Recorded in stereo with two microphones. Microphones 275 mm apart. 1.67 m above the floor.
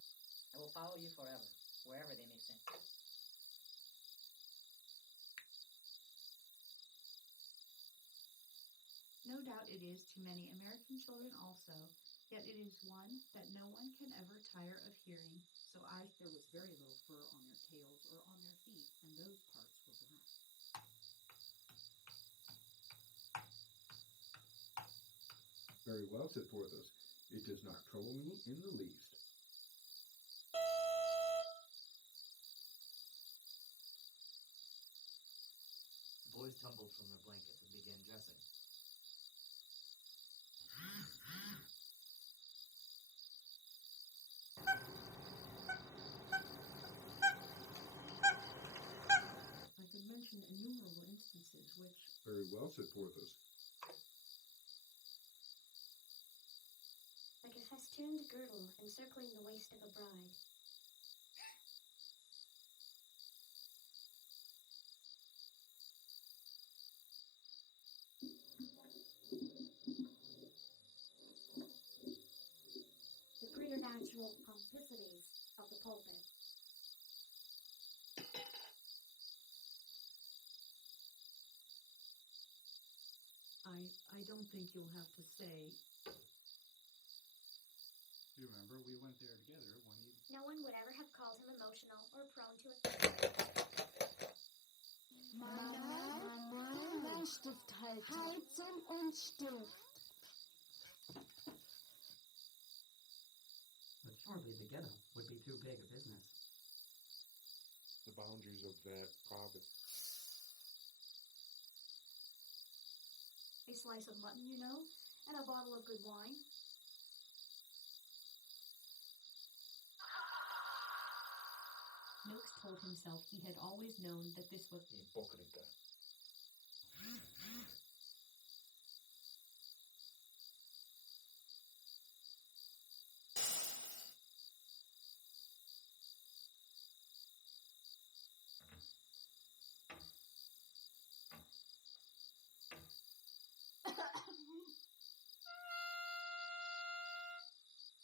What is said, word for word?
I will follow you forever, wherever they may sin. No doubt it is to many American children also, yet it is one that no one can ever tire of hearing. So I, there was very little fur on their tails or on their feet, and those parts were black. Very well, said Porthos. It does not trouble me in the least. The boys tumbled from their blankets and began dressing. I could mention innumerable instances which... Very well, said Porthos. Like a festooned girdle encircling the waist of a bride. The preternatural pomposities of the pulpit. I I don't think you'll have to say... You remember, we went there together one evening. No one would ever have called him emotional or prone to it. Mama, Mama, Bleistift halten. Heizung und Stift. But surely the ghetto would be too big a business. The boundaries of that province. A slice of mutton, you know, and a bottle of good wine. Noakes told himself he had always known that this was hipócrita.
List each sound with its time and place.
0.5 s a man speaking: 5° right (ahead or behind), 1.3 m
2.7 s a splash: 35° left (ahead or behind), 1.8 m
5.4 s a finger snap: 65° left (ahead or behind), 0.6 m
9.2 s a woman speaking: 75° left (ahead or behind), 1.2 m
16.2 s a woman speaking: 85° left, 1.6 m
20.7 s typing on a keyboard: 75° left (ahead or behind), 0.9 m
25.9 s a man speaking: 60° left (ahead or behind), 1.1 m
30.5 s an alarm: 20° right (ahead or behind), 1.0 m
36.2 s a man speaking: 85° left, 2 m
40.6 s a phone buzzing: 50° left (ahead or behind), 0.7 m
44.6 s a bird: 10° right (ahead or behind), 0.6 m
49.8 s a woman speaking: 70° left (ahead or behind), 1.6 m
52.2 s a man speaking: 85° left, 1.1 m
53.8 s a splash: centre (ahead or behind), 1.3 m
57.4 s a woman speaking: 50° left (ahead or behind), 2.5 m
61.4 s a gasp: 35° left (ahead or behind), 0.7 m
68.2 s boiling: 45° left (ahead or behind), 1.3 m
73.4 s a woman speaking: 60° left (ahead or behind), 2.0 m
78.2 s a dropped coin: 25° right (ahead or behind), 1.5 m
83.6 s a woman speaking: 65° left (ahead or behind), 1.4 m
86.0 s a cupboard door: 50° left (ahead or behind), 2.5 m
88.4 s a man speaking: 85° left, 1.2 m
90.3 s a woman speaking: 70° left (ahead or behind), 1.2 m
92.8 s a bird: 40° left (ahead or behind), 0.6 m
95.1 s a cupboard door: 15° left (ahead or behind), 0.5 m
101.2 s tapping: 25° left (ahead or behind), 1.1 m
104.0 s a man speaking: 65° left (ahead or behind), 2.5 m
108.1 s a man speaking: 30° right (ahead or behind), 0.6 m
109.7 s laughter: 15° right (ahead or behind), 1.0 m
113.7 s a woman speaking: 85° left, 2 m
120.0 s laughter: 75° left (ahead or behind), 2.5 m
122.2 s a woman speaking: 25° left (ahead or behind), 1.6 m
124.9 s a man speaking: 30° left (ahead or behind), 1.0 m
126.8 s a phone buzzing: 20° left (ahead or behind), 0.9 m
133.4 s frying: 45° left (ahead or behind), 1.5 m
138.6 s a cupboard door: 5° right (ahead or behind), 1.2 m
143.8 s a cough: 15° right (ahead or behind), 0.8 m
145.4 s a trumpet: 65° left (ahead or behind), 2.5 m